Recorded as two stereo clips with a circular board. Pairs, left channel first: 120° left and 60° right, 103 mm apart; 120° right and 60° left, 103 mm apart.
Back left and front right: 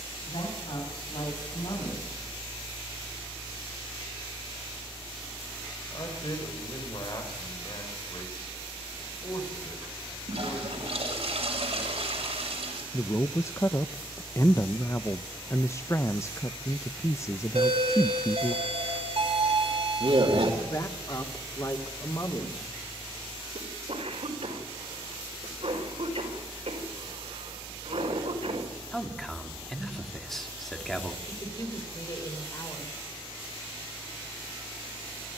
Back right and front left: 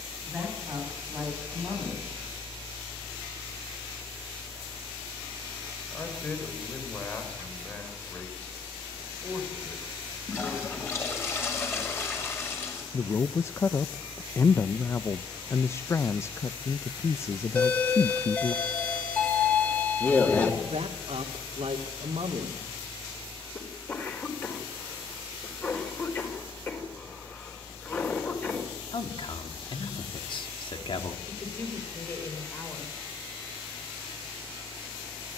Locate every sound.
0.2 s a woman speaking: 145° left, 7.5 m
5.9 s a man speaking: 165° left, 5 m
10.3 s a toilet flushing: 55° right, 5.5 m
12.9 s a man speaking: straight behind, 0.6 m
17.6 s a doorbell: 45° right, 3 m
20.6 s a woman speaking: 70° left, 2 m
23.6 s a cough: 55° right, 4.5 m
28.9 s a man speaking: 155° right, 2.5 m
31.3 s a woman speaking: 170° left, 5 m